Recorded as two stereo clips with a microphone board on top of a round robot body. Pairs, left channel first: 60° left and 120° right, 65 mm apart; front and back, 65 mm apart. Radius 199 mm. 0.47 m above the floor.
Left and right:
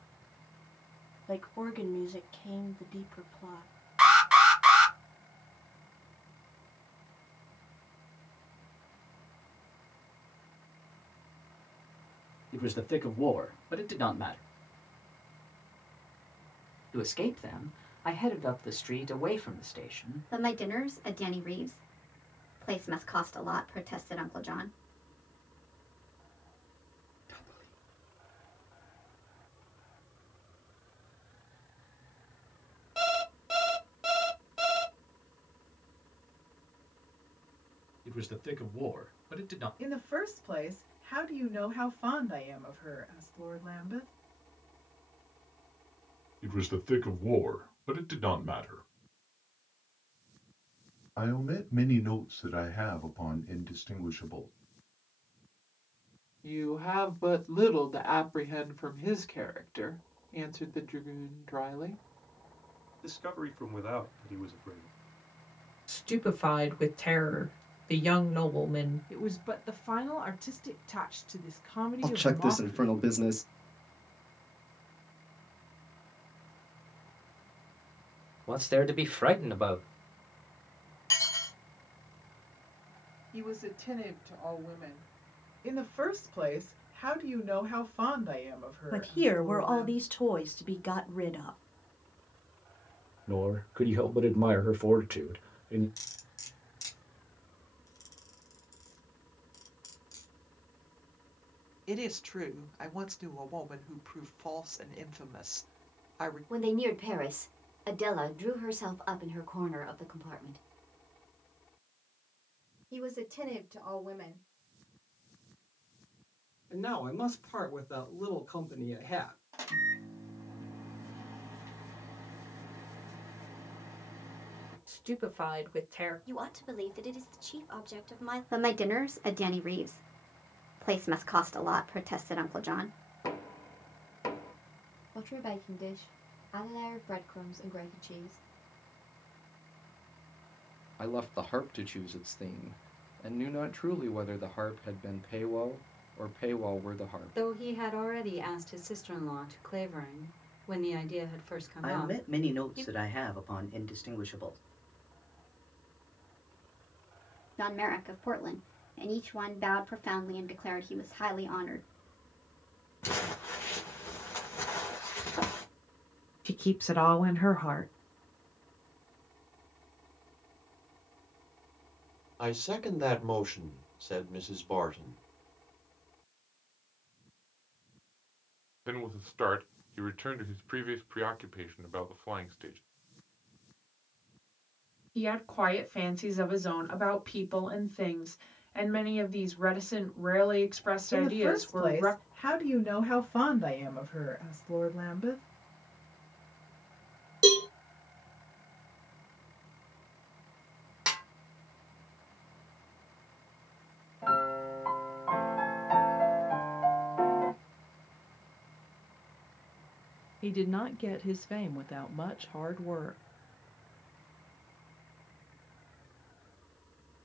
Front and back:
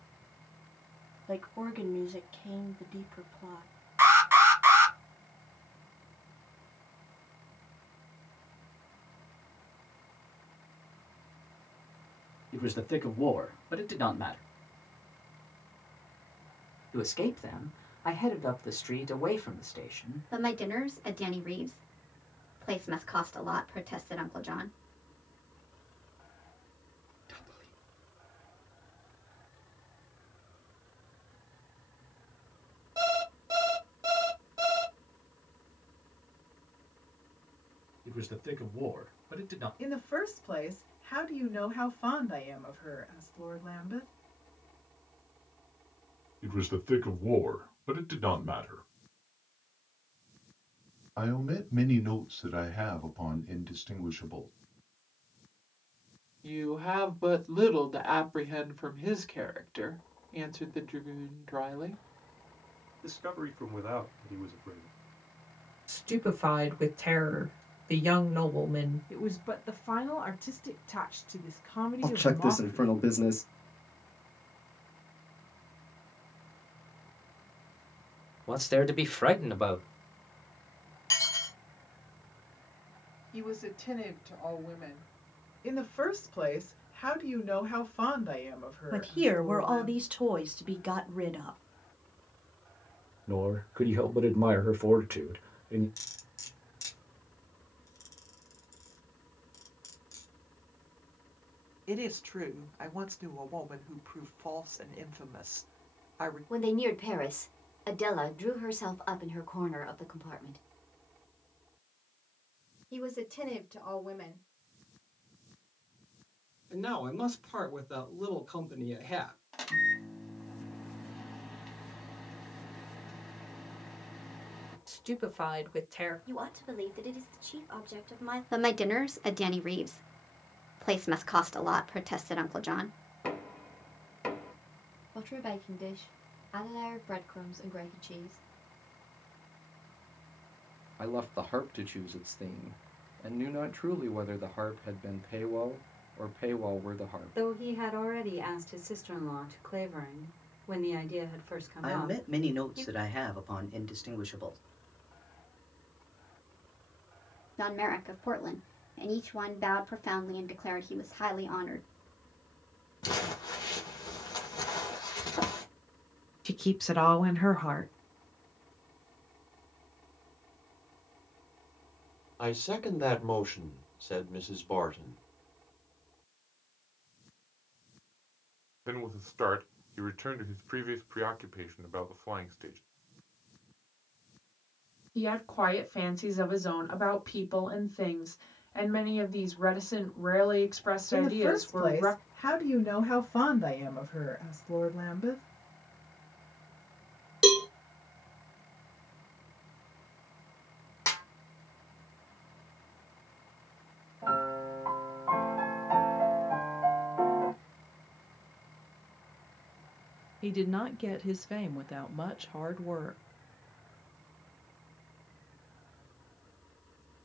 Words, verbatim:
Like organ music came the deeper plot. It was the thick of war, but it did not matter. To escape them, I headed up the street away from the station. But my dinner's at Danny Reeves. Place must cost a lot, protested Uncle John. Doubly. It was the thick of war, but it did not. In the first place, how do you know how fond I am of her? Asked Lord Lambeth. It was the thick of war, but it did not matter. I omit many notes that I have upon indistinguishable. You have but little to apprehend from his character, answered the dragoon dryly. Discovery from without that he was afraid. Stupefied with terror, the young nobleman. It was but the final artistic touch to this comedy I'll of check this infernal business. What's there to be frightened about? He was attentive to all women. In the first place, how do you know how fond I am of her? But here were all these toys to be got rid of. Nor could he help but admire her fortitude. In It is true, I once knew a woman who proved false and infamous. I re when they neared Paris, Adela drew herself up in her corner of the compartment. He was attentive to all women. And now I must part with that little company I have. Stupefied with terror. You ought to believe that it is the chief object of my... But my dinner's at Danny Reeves. Place must cost a lot, protested Uncle John. Butter a baking dish, add a layer of breadcrumbs and grated cheese. I left the harp to choose its theme, and knew not truly whether the harp had been Paywall, or Paywall were the harp. Though he had already asked his sister-in-law to Clavering, when the idea had first come I up. I omit many notes you... that I have upon indistinguishable. John Merrick of Portland, and each one bowed profoundly and declared he was highly honored. She keeps it all in her heart. I second that motion, said Missus Barton. Then with a start, he returned to his previous preoccupation about the flying station. He had quiet fancies of his own about people and things, and many of these reticent, rarely expressed in ideas the first were place, how do you know how fond I am of her? Asked Lord Lambeth. He did not get his fame without much hard work.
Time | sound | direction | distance
1.3 | a woman speaking | 110° left | 1.5 m
4.0 | an alarm | 170° left | 1.9 m
12.5 | a man speaking | 30° left | 1.5 m
16.9 | a man speaking | 10° right | 1.6 m
20.3 | a woman speaking | 120° left | 2.0 m
27.3 | whispering | 100° left | 2 m
33.0 | an alarm clock | 160° left | 1.0 m
38.0 | a man speaking | 155° left | 2 m
39.8 | a woman speaking | 60° right | 1.7 m
46.4 | a man speaking | 175° right | 1.5 m
51.2 | a man speaking | 110° left | 2 m
56.4 | a woman speaking | 95° left | 1.8 m
63.0 | a man speaking | 155° left | 2 m
65.9 | a woman speaking | 135° left | 1.8 m
69.1 | a woman speaking | 5° left | 0.9 m
72.0 | a man speaking | 35° right | 1.0 m
78.5 | a man speaking | 85° right | 1.1 m
81.1 | dishes clattering | 30° left | 0.6 m
83.3 | a woman speaking | 70° right | 1.7 m
85.6 | a woman speaking | 65° right | 1.5 m
88.9 | a woman speaking | 115° left | 1.0 m
93.3 | a man speaking | 160° right | 0.9 m
96.0 | cutlery clinking | 35° left | 1.0 m
101.9 | a woman speaking | 170° left | 1.0 m
106.5 | a woman speaking | 60° right | 1.4 m
112.9 | a woman speaking | 65° right | 1.5 m
116.7 | a man speaking | 95° left | 2 m
119.5 | a microwave | 90° right | 1.2 m
124.9 | a woman speaking | 95° right | 1.1 m
126.3 | a woman speaking | 160° left | 1.4 m
128.5 | a woman speaking | 100° right | 0.8 m
133.2 | knocking | 75° left | 1.3 m
135.2 | a woman speaking | 75° left | 1.0 m
141.0 | a man speaking | 125° left | 0.9 m
147.3 | a woman speaking | 145° left | 1.6 m
151.8 | a man speaking | 110° left | 1.5 m
157.6 | a woman speaking | 10° left | 1.6 m
163.0 | crumpling | 5° left | 0.6 m
166.4 | a woman speaking | 80° left | 0.8 m
172.4 | a man speaking | 50° right | 1.6 m
178.9 | a man speaking | 175° right | 0.8 m
185.2 | a woman speaking | 15° right | 1.7 m
191.1 | a woman speaking | 5° right | 0.8 m
197.4 | a cowbell | 100° right | 0.5 m
201.1 | a snare drum | 45° right | 1.3 m
204.2 | a piano | 140° left | 1.0 m
210.4 | a woman speaking | 105° left | 0.8 m